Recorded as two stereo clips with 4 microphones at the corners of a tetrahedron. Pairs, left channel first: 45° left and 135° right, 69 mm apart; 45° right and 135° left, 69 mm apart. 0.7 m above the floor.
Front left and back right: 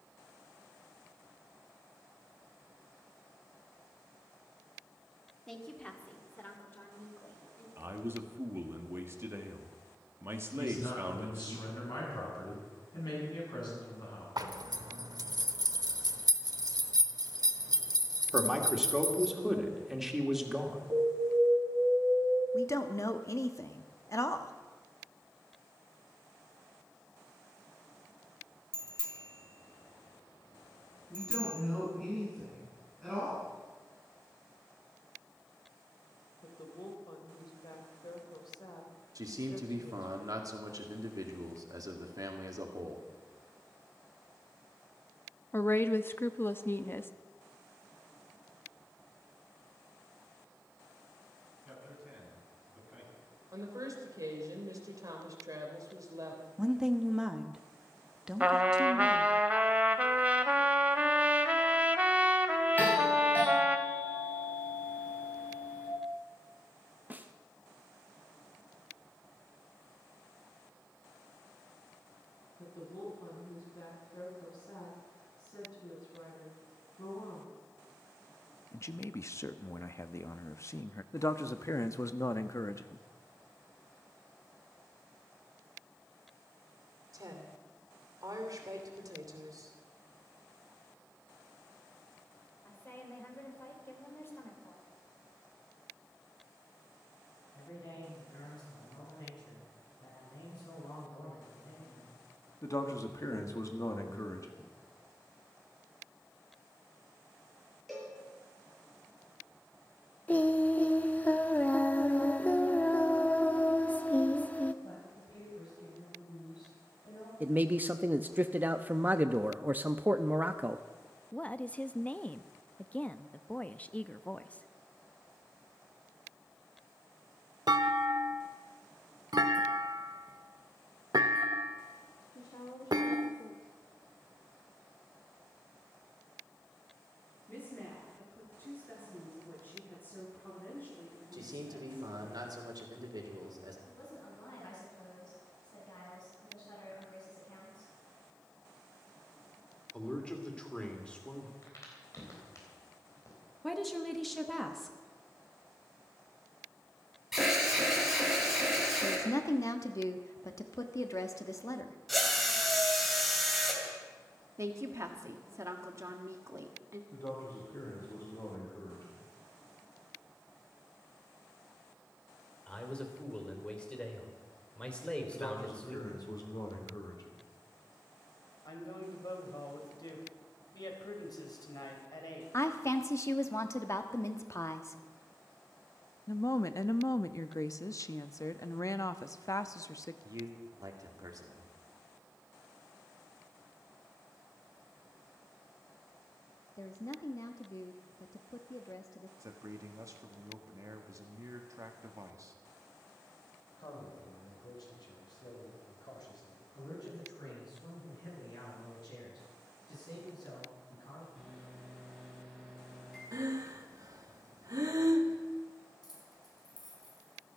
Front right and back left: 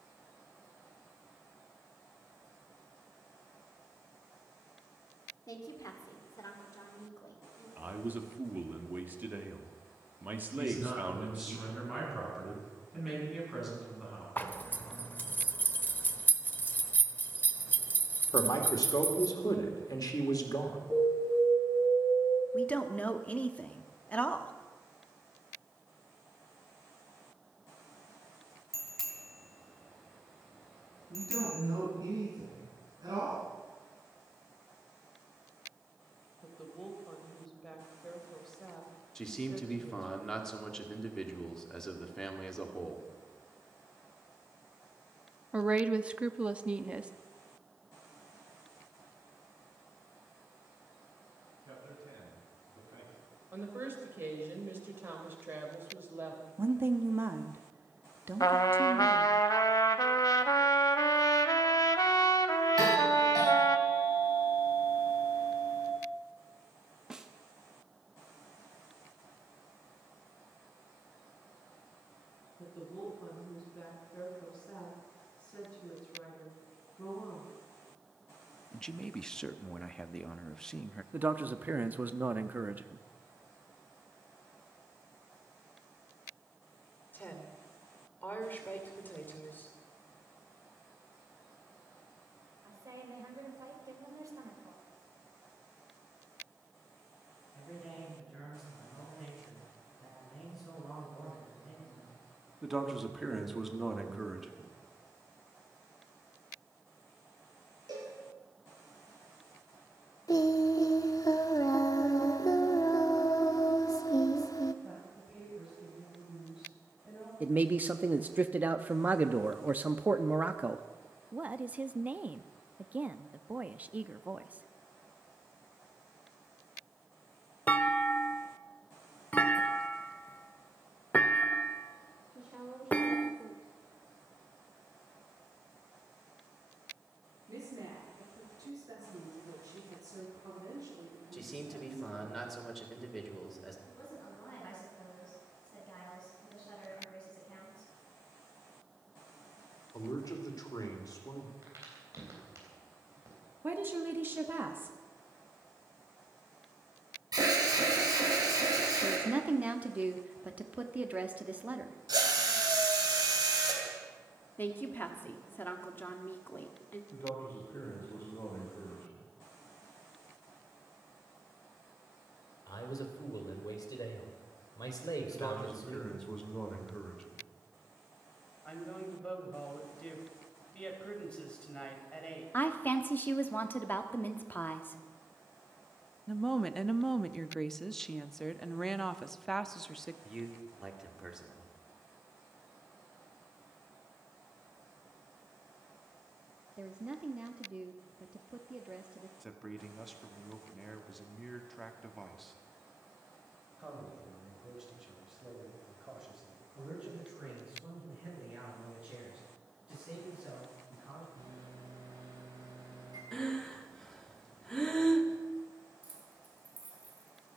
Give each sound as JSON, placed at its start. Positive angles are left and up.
{"t": 5.5, "sound": "a woman speaking", "azimuth_deg": -35, "distance_m": 1.8}
{"t": 7.8, "sound": "a man speaking", "azimuth_deg": -175, "distance_m": 1.6}
{"t": 10.6, "sound": "a man speaking", "azimuth_deg": 50, "distance_m": 7.0}
{"t": 14.4, "sound": "a zipper", "azimuth_deg": -110, "distance_m": 1.0}
{"t": 18.3, "sound": "a man speaking", "azimuth_deg": -50, "distance_m": 2.0}
{"t": 20.9, "sound": "an alarm", "azimuth_deg": -170, "distance_m": 3.5}
{"t": 22.5, "sound": "a man speaking", "azimuth_deg": 20, "distance_m": 1.0}
{"t": 28.7, "sound": "a bicycle bell", "azimuth_deg": 40, "distance_m": 2.0}
{"t": 31.1, "sound": "a man speaking", "azimuth_deg": 130, "distance_m": 6.5}
{"t": 36.4, "sound": "a woman speaking", "azimuth_deg": 40, "distance_m": 2.5}
{"t": 39.1, "sound": "a man speaking", "azimuth_deg": -125, "distance_m": 2.0}
{"t": 45.5, "sound": "a woman speaking", "azimuth_deg": 75, "distance_m": 0.7}
{"t": 51.6, "sound": "a man speaking", "azimuth_deg": 145, "distance_m": 5.5}
{"t": 53.5, "sound": "a woman speaking", "azimuth_deg": -170, "distance_m": 3.0}
{"t": 56.6, "sound": "a woman speaking", "azimuth_deg": 155, "distance_m": 1.0}
{"t": 58.4, "sound": "a trumpet", "azimuth_deg": -65, "distance_m": 0.9}
{"t": 62.8, "sound": "a doorbell", "azimuth_deg": 110, "distance_m": 7.0}
{"t": 67.1, "sound": "a snare drum", "azimuth_deg": -155, "distance_m": 1.0}
{"t": 72.6, "sound": "a woman speaking", "azimuth_deg": 30, "distance_m": 7.0}
{"t": 78.7, "sound": "a man speaking", "azimuth_deg": 30, "distance_m": 0.6}
{"t": 81.1, "sound": "a man speaking", "azimuth_deg": 80, "distance_m": 0.8}
{"t": 87.1, "sound": "a woman speaking", "azimuth_deg": -105, "distance_m": 2.5}
{"t": 92.6, "sound": "a woman speaking", "azimuth_deg": 100, "distance_m": 3.0}
{"t": 97.5, "sound": "a man speaking", "azimuth_deg": 45, "distance_m": 8.5}
{"t": 102.6, "sound": "a man speaking", "azimuth_deg": 50, "distance_m": 1.6}
{"t": 107.9, "sound": "a cowbell", "azimuth_deg": 135, "distance_m": 6.5}
{"t": 110.3, "sound": "singing", "azimuth_deg": -20, "distance_m": 0.7}
{"t": 114.8, "sound": "a woman speaking", "azimuth_deg": 55, "distance_m": 4.0}
{"t": 117.4, "sound": "a man speaking", "azimuth_deg": 180, "distance_m": 0.5}
{"t": 121.3, "sound": "a woman speaking", "azimuth_deg": 95, "distance_m": 0.5}
{"t": 127.7, "sound": "a clunk", "azimuth_deg": -110, "distance_m": 0.8}
{"t": 132.3, "sound": "a woman speaking", "azimuth_deg": 60, "distance_m": 1.7}
{"t": 137.5, "sound": "a woman speaking", "azimuth_deg": 110, "distance_m": 9.0}
{"t": 141.3, "sound": "a man speaking", "azimuth_deg": -135, "distance_m": 3.0}
{"t": 143.9, "sound": "a woman speaking", "azimuth_deg": 25, "distance_m": 5.0}
{"t": 149.9, "sound": "a man speaking", "azimuth_deg": -25, "distance_m": 2.5}
{"t": 151.6, "sound": "a crack", "azimuth_deg": 90, "distance_m": 3.5}
{"t": 153.6, "sound": "a woman speaking", "azimuth_deg": 135, "distance_m": 1.2}
{"t": 157.3, "sound": "an alarm", "azimuth_deg": 145, "distance_m": 4.0}
{"t": 159.0, "sound": "a woman speaking", "azimuth_deg": 75, "distance_m": 1.2}
{"t": 162.1, "sound": "a drill", "azimuth_deg": 135, "distance_m": 2.5}
{"t": 164.6, "sound": "a woman speaking", "azimuth_deg": -100, "distance_m": 1.5}
{"t": 167.1, "sound": "a man speaking", "azimuth_deg": 5, "distance_m": 3.0}
{"t": 172.7, "sound": "a man speaking", "azimuth_deg": -25, "distance_m": 3.0}
{"t": 175.3, "sound": "a man speaking", "azimuth_deg": 35, "distance_m": 2.5}
{"t": 178.7, "sound": "a man speaking", "azimuth_deg": 30, "distance_m": 3.0}
{"t": 182.5, "sound": "a woman speaking", "azimuth_deg": 10, "distance_m": 1.1}
{"t": 186.3, "sound": "a woman speaking", "azimuth_deg": 35, "distance_m": 0.6}
{"t": 190.2, "sound": "a man speaking", "azimuth_deg": -145, "distance_m": 2.0}
{"t": 196.8, "sound": "a woman speaking", "azimuth_deg": 65, "distance_m": 0.8}
{"t": 199.4, "sound": "a man speaking", "azimuth_deg": -135, "distance_m": 1.6}
{"t": 203.8, "sound": "a man speaking", "azimuth_deg": 55, "distance_m": 4.0}
{"t": 206.7, "sound": "a man speaking", "azimuth_deg": 65, "distance_m": 10.0}
{"t": 211.3, "sound": "a microwave", "azimuth_deg": 135, "distance_m": 5.0}
{"t": 213.3, "sound": "breathing", "azimuth_deg": -125, "distance_m": 1.3}
{"t": 216.0, "sound": "keys jangling", "azimuth_deg": 65, "distance_m": 4.0}